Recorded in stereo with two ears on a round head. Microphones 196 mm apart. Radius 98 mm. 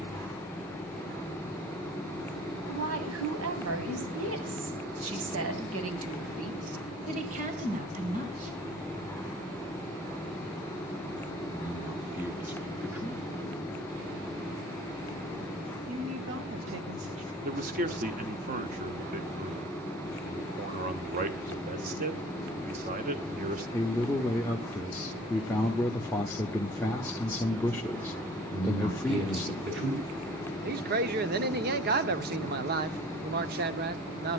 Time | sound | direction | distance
2.7 | a woman speaking | 70° right (ahead or behind) | 3 m
7.0 | a woman speaking | 35° right (ahead or behind) | 3.5 m
11.5 | a man speaking | 10° right (ahead or behind) | 1.2 m
15.9 | a woman speaking | 65° right (ahead or behind) | 3 m
17.4 | a man speaking | 40° right (ahead or behind) | 1.5 m
23.7 | a man speaking | 10° left (ahead or behind) | 1.1 m
28.5 | a man speaking | 55° right (ahead or behind) | 6 m
30.6 | a man speaking | 45° right (ahead or behind) | 1.1 m